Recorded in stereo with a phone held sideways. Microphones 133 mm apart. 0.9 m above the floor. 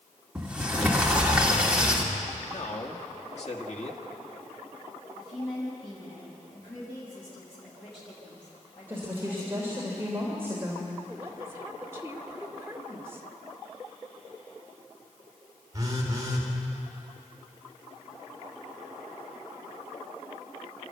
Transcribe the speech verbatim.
Now, said the idiot, a few men have been here, improve the existence of rich victims. Just what you suggested a few moments ago. What has happened to your pretty curtains?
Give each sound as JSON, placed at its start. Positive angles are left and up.
{"t": 0.3, "sound": "a sliding door", "side_deg": -10, "distance_m": 2.5}
{"t": 2.5, "sound": "a man speaking", "side_deg": 55, "distance_m": 1.8}
{"t": 5.2, "sound": "a woman speaking", "side_deg": 40, "distance_m": 7.0}
{"t": 8.9, "sound": "a woman speaking", "side_deg": -20, "distance_m": 3.5}
{"t": 11.1, "sound": "a woman speaking", "side_deg": -20, "distance_m": 2.0}
{"t": 15.7, "sound": "a phone buzzing", "side_deg": -30, "distance_m": 3.5}